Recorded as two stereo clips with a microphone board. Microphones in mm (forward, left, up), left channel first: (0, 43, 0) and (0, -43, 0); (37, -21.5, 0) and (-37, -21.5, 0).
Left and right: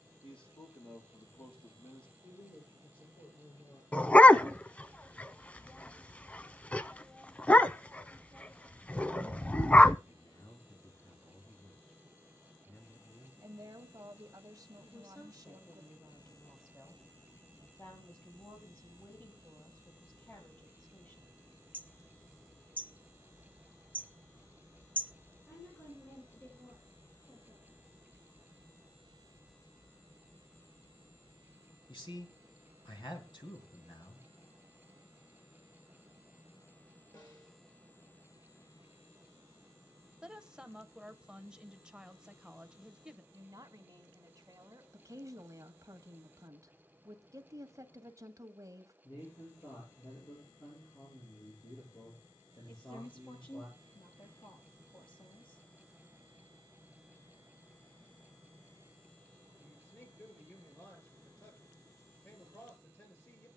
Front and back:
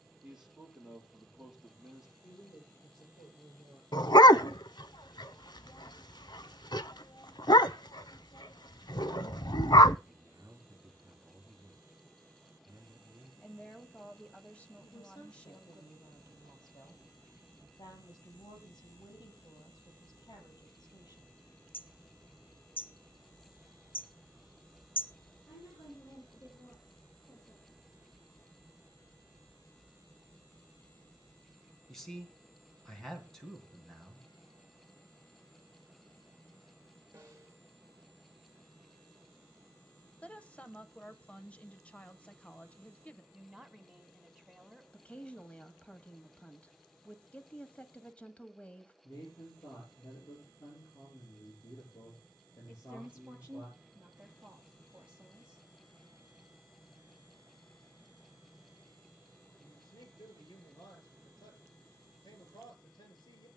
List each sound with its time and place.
0.2 s a man speaking: 100° left, 8 m
2.2 s a woman speaking: 55° left, 9.5 m
3.9 s a dog barking: 15° left, 0.6 m
10.1 s a man speaking: 120° left, 2.5 m
13.4 s a woman speaking: 65° right, 1.3 m
14.8 s a woman speaking: 30° left, 6 m
21.7 s hammering: 35° right, 0.6 m
25.5 s a woman speaking: 30° left, 8.5 m
31.9 s a man speaking: 85° left, 3.5 m
37.1 s a snare drum: 125° left, 4.5 m
40.2 s a woman speaking: 30° right, 0.9 m
43.3 s a woman speaking: 95° right, 1.7 m
44.9 s a woman speaking: 65° right, 1.3 m
49.0 s a man speaking: 50° left, 7 m
52.7 s a woman speaking: 110° left, 5.5 m
59.6 s a man speaking: 30° left, 5.5 m